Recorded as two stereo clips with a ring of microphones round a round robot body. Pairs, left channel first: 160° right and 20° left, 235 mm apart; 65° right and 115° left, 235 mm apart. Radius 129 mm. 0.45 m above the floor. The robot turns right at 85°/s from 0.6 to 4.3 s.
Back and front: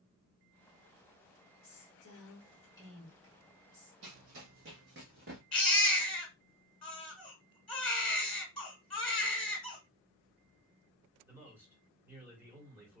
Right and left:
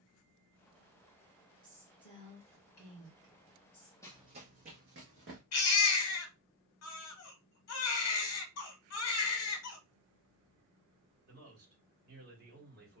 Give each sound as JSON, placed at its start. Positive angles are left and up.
{"t": 1.6, "sound": "a woman speaking", "azimuth_deg": 180, "distance_m": 1.9}
{"t": 4.0, "sound": "running footsteps", "azimuth_deg": 10, "distance_m": 0.7}
{"t": 5.5, "sound": "a baby crying", "azimuth_deg": -70, "distance_m": 1.0}
{"t": 11.2, "sound": "a man speaking", "azimuth_deg": 100, "distance_m": 1.5}